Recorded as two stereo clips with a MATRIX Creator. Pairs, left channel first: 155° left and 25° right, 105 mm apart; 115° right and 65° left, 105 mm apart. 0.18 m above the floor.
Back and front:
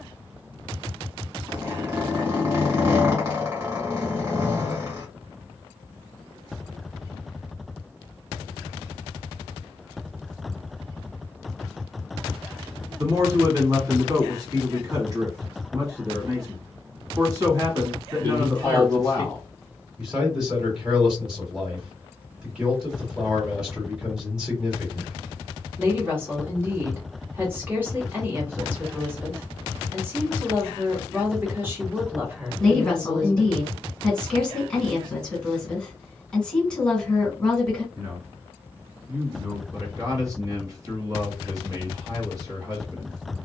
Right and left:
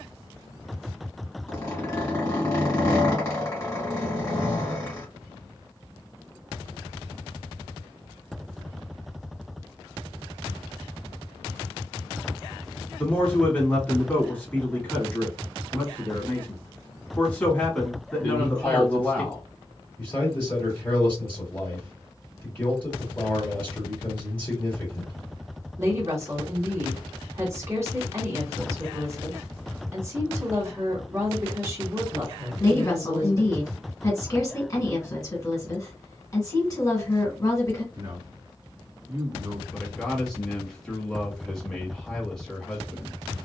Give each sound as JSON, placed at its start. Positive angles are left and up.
{"t": 1.5, "sound": "a zipper", "azimuth_deg": -70, "distance_m": 1.6}
{"t": 13.0, "sound": "a man speaking", "azimuth_deg": -50, "distance_m": 1.2}
{"t": 18.2, "sound": "a man speaking", "azimuth_deg": -160, "distance_m": 1.2}
{"t": 20.0, "sound": "a man speaking", "azimuth_deg": -80, "distance_m": 1.6}
{"t": 25.8, "sound": "a woman speaking", "azimuth_deg": 30, "distance_m": 1.7}
{"t": 32.6, "sound": "a woman speaking", "azimuth_deg": -125, "distance_m": 1.6}
{"t": 37.9, "sound": "a man speaking", "azimuth_deg": 35, "distance_m": 2.0}
{"t": 39.7, "sound": "a man speaking", "azimuth_deg": -35, "distance_m": 1.3}